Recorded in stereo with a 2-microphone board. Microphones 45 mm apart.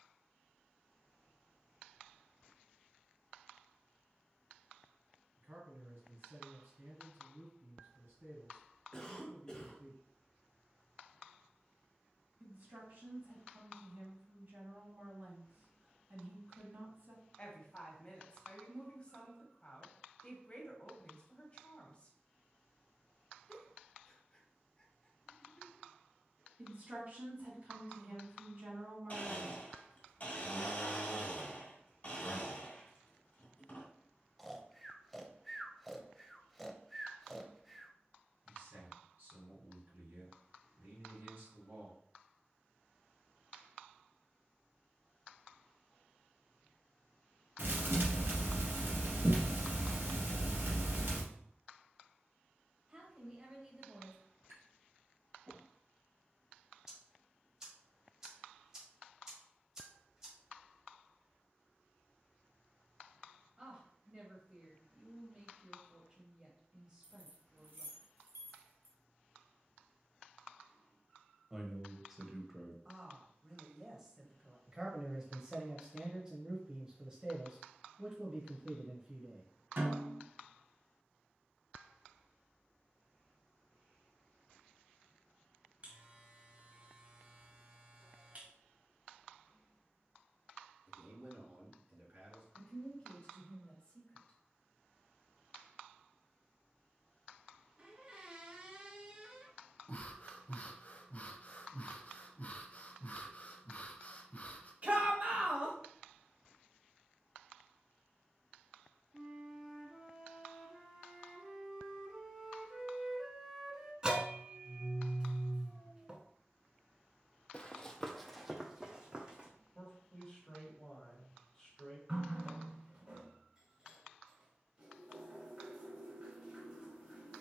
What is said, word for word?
The carpenter has been setting up standards and roof beams for the stables. Will be complete. Instructions had come to him from General Marlanx, and he could not set. Every five minutes, by removing some of the crowd, gave greater openings for her charms. Instructions had come to him from General Marlanx. He sat somewhat weakly yet, leaning against the wall. How can we ever leave the boys? Ah, never fear. You will make your fortune yet, in spite of your luck. I know, said Uhtred. Ah, really, yes, said the carpenter. The carpenter has been setting up standards and roof beams for the stables, which will be completed in a few days. The game went on, and the paddles and communicated to him that secret. Come on! Perfectly straight line, straight.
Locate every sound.
5.4 s a man speaking: 55° right (ahead or behind), 2.5 m
8.9 s a cough: 20° left (ahead or behind), 1.3 m
12.4 s a woman speaking: 50° right (ahead or behind), 1.9 m
17.4 s a woman speaking: 30° left (ahead or behind), 1.4 m
23.5 s a giggle: 15° left (ahead or behind), 2 m
26.6 s a woman speaking: 45° right (ahead or behind), 2.5 m
29.1 s a blender: 40° left (ahead or behind), 1.9 m
34.4 s snoring: centre (ahead or behind), 0.5 m
38.5 s a man speaking: 55° right (ahead or behind), 2.5 m
47.6 s a thud: 60° right (ahead or behind), 2.0 m
52.9 s a woman speaking: 25° right (ahead or behind), 1.2 m
54.5 s tapping: 85° right, 2.5 m
56.9 s ticking: 15° right (ahead or behind), 1.6 m
63.6 s a woman speaking: 15° right (ahead or behind), 1.2 m
67.0 s keys jangling: 65° right (ahead or behind), 2 m
71.5 s a man speaking: 5° right (ahead or behind), 1.0 m
72.8 s a woman speaking: 10° right (ahead or behind), 0.9 m
74.7 s a man speaking: 20° right (ahead or behind), 0.9 m
79.8 s a snare drum: 55° right (ahead or behind), 2 m
85.8 s a buzzer: 35° right (ahead or behind), 0.9 m
90.9 s a man speaking: 40° right (ahead or behind), 2.5 m
92.5 s a woman speaking: 25° left (ahead or behind), 1.2 m
97.8 s a squeak: 30° right (ahead or behind), 0.9 m
99.9 s breathing: 40° left (ahead or behind), 0.7 m
104.8 s a shout: 40° right (ahead or behind), 2.0 m
109.1 s a flute: 10° right (ahead or behind), 0.9 m
114.0 s a bell: 20° right (ahead or behind), 0.7 m
117.5 s running footsteps: 30° left (ahead or behind), 0.6 m; by 119.5 s 25° right (ahead or behind), 1.2 m
119.8 s a man speaking: 20° left (ahead or behind), 1.5 m
122.1 s a running tap: 30° right (ahead or behind), 1.7 m